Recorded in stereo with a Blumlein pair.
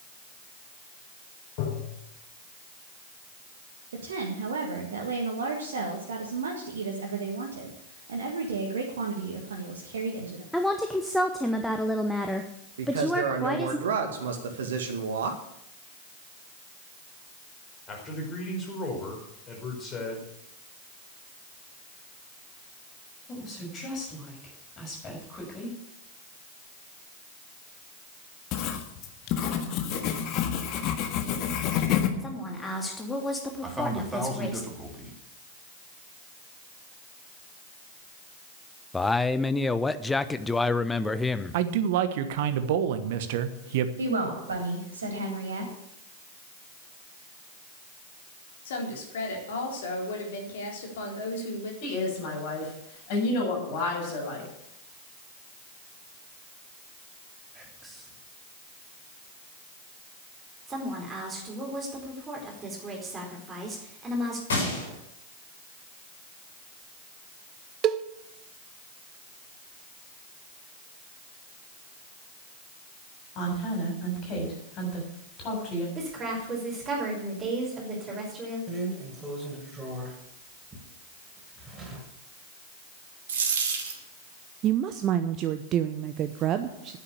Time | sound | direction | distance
1.6 | tapping | 45° left | 5.5 m
3.9 | a woman speaking | 65° right | 1.9 m
10.5 | a woman speaking | straight ahead | 1.1 m
12.8 | a man speaking | 60° right | 2 m
17.9 | a man speaking | 25° left | 5.5 m
23.3 | a woman speaking | 25° left | 6.5 m
28.5 | writing | 40° left | 1.6 m
32.2 | a woman speaking | 10° left | 3 m
33.6 | a man speaking | 5° right | 3.5 m
38.9 | a man speaking | 10° left | 0.8 m
41.5 | a man speaking | 50° right | 1.2 m
44.0 | a woman speaking | 70° right | 3.5 m
48.6 | a woman speaking | 60° left | 4 m
51.8 | a woman speaking | 45° left | 7.5 m
57.5 | whispering | 10° right | 4 m
60.7 | a woman speaking | 15° right | 4.5 m
64.5 | a gunshot | 65° left | 5.5 m
67.8 | a cowbell | 35° right | 0.8 m
73.3 | a woman speaking | 35° left | 7 m
76.0 | a woman speaking | 25° right | 6 m
78.7 | a drawer | 10° right | 6.5 m
83.3 | a dropped coin | 60° right | 2 m
84.6 | a woman speaking | 30° right | 0.7 m